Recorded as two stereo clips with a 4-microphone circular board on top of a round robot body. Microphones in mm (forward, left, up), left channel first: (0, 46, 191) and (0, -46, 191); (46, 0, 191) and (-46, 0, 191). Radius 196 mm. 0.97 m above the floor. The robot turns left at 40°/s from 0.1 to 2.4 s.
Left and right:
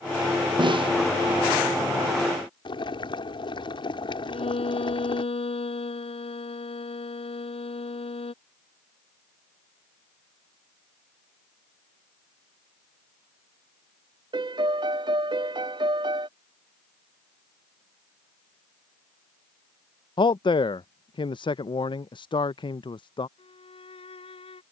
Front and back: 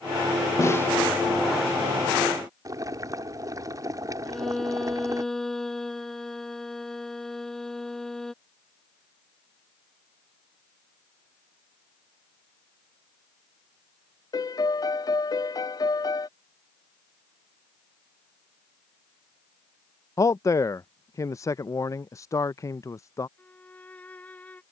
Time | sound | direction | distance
0.6 | a snare drum | 55° right | ?
2.6 | boiling | 125° left | ?
4.2 | a violin | 85° left | ?
14.3 | a piano | 50° right | ?
20.2 | a man speaking | 55° left | ?
23.4 | a violin | 75° left | ?